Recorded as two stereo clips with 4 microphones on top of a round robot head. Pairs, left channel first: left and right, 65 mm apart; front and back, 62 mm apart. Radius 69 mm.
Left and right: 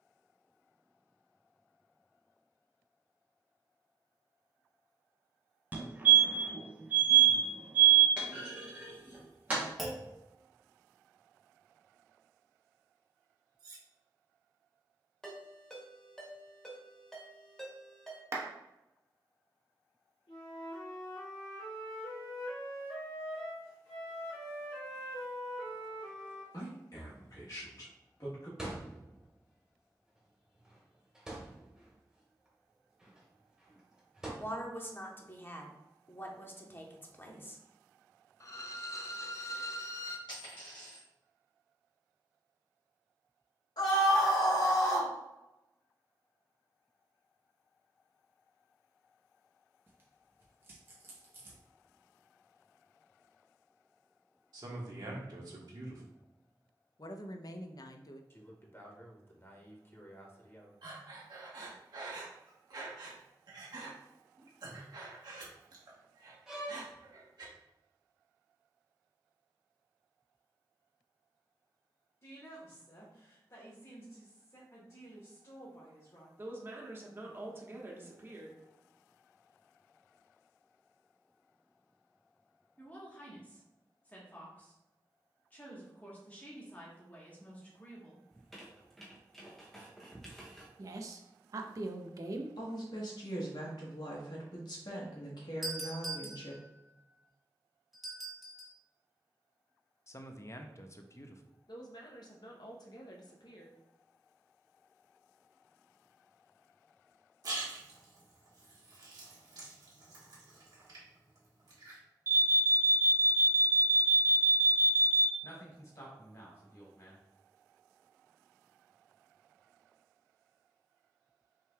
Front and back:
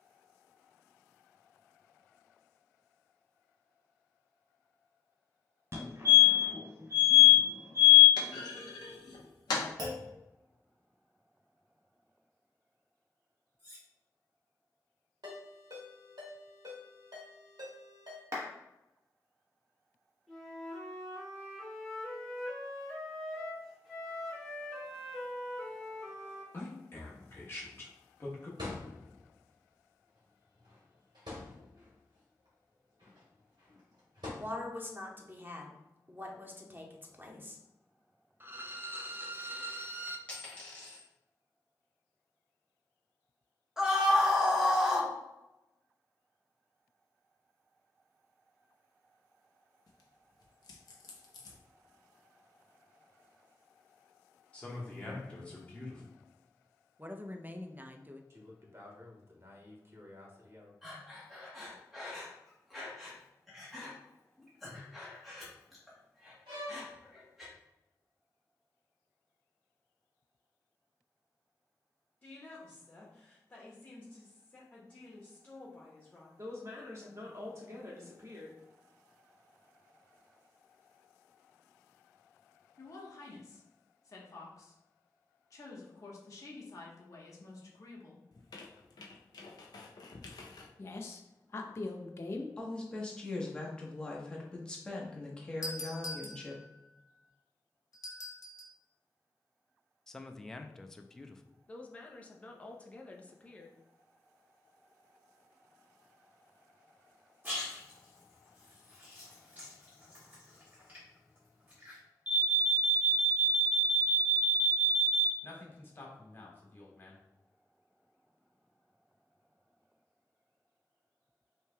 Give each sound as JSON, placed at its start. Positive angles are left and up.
{"t": 5.7, "sound": "a fire alarm", "azimuth_deg": -145, "distance_m": 1.7}
{"t": 8.2, "sound": "a clunk", "azimuth_deg": -15, "distance_m": 0.9}
{"t": 9.8, "sound": "a clunk", "azimuth_deg": 180, "distance_m": 0.8}
{"t": 13.6, "sound": "cutlery clinking", "azimuth_deg": -120, "distance_m": 0.9}
{"t": 15.2, "sound": "a ringtone", "azimuth_deg": 170, "distance_m": 1.5}
{"t": 18.3, "sound": "a clap", "azimuth_deg": -135, "distance_m": 1.0}
{"t": 20.3, "sound": "a flute", "azimuth_deg": 85, "distance_m": 1.3}
{"t": 26.5, "sound": "a man speaking", "azimuth_deg": 45, "distance_m": 1.1}
{"t": 28.6, "sound": "a thud", "azimuth_deg": -170, "distance_m": 1.4}
{"t": 34.4, "sound": "a woman speaking", "azimuth_deg": 135, "distance_m": 1.0}
{"t": 38.4, "sound": "a violin", "azimuth_deg": 125, "distance_m": 0.5}
{"t": 40.3, "sound": "a dropped coin", "azimuth_deg": 65, "distance_m": 1.5}
{"t": 43.8, "sound": "a scream", "azimuth_deg": 95, "distance_m": 1.6}
{"t": 49.9, "sound": "tearing paper", "azimuth_deg": -25, "distance_m": 0.8}
{"t": 54.5, "sound": "a man speaking", "azimuth_deg": -75, "distance_m": 1.3}
{"t": 57.0, "sound": "a woman speaking", "azimuth_deg": 115, "distance_m": 0.5}
{"t": 58.3, "sound": "a man speaking", "azimuth_deg": 140, "distance_m": 1.4}
{"t": 60.8, "sound": "breathing", "azimuth_deg": -95, "distance_m": 1.2}
{"t": 66.5, "sound": "a violin", "azimuth_deg": -170, "distance_m": 1.4}
{"t": 72.2, "sound": "a woman speaking", "azimuth_deg": 60, "distance_m": 1.2}
{"t": 76.4, "sound": "a woman speaking", "azimuth_deg": -140, "distance_m": 1.2}
{"t": 82.8, "sound": "a woman speaking", "azimuth_deg": 25, "distance_m": 1.2}
{"t": 88.3, "sound": "a squeak", "azimuth_deg": 5, "distance_m": 0.6}
{"t": 90.8, "sound": "a woman speaking", "azimuth_deg": -50, "distance_m": 0.5}
{"t": 92.6, "sound": "a woman speaking", "azimuth_deg": 70, "distance_m": 1.3}
{"t": 95.6, "sound": "a doorbell", "azimuth_deg": 0, "distance_m": 1.0}
{"t": 100.1, "sound": "a man speaking", "azimuth_deg": 75, "distance_m": 0.5}
{"t": 101.7, "sound": "a woman speaking", "azimuth_deg": 65, "distance_m": 0.7}
{"t": 107.4, "sound": "a splash", "azimuth_deg": -115, "distance_m": 1.4}
{"t": 112.3, "sound": "an alarm", "azimuth_deg": -120, "distance_m": 0.5}
{"t": 115.4, "sound": "a man speaking", "azimuth_deg": 50, "distance_m": 1.6}